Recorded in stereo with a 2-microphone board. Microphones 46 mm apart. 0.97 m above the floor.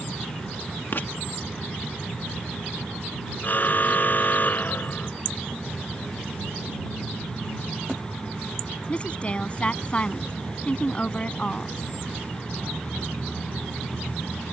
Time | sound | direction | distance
0.9 | writing | 50° left (ahead or behind) | ?
3.4 | a car horn | 40° left (ahead or behind) | ?
8.9 | a woman speaking | 25° left (ahead or behind) | ?